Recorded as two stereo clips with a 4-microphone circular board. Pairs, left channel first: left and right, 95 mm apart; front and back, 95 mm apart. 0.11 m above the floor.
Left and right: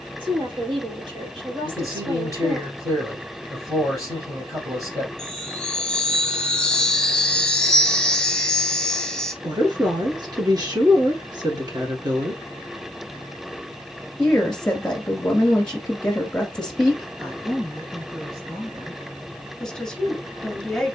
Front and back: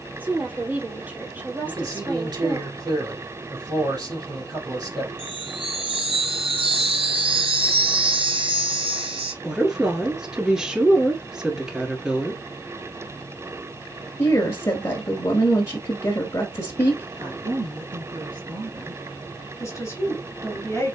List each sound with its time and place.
0.2 s a woman speaking: 110° right, 3 m
1.6 s a man speaking: 140° right, 3.5 m
5.2 s a chime: 170° left, 1.3 m
9.4 s a woman speaking: 95° right, 2 m
14.2 s a woman speaking: 15° left, 1.3 m
17.2 s a woman speaking: straight behind, 2.5 m
19.6 s a woman speaking: 15° left, 1.6 m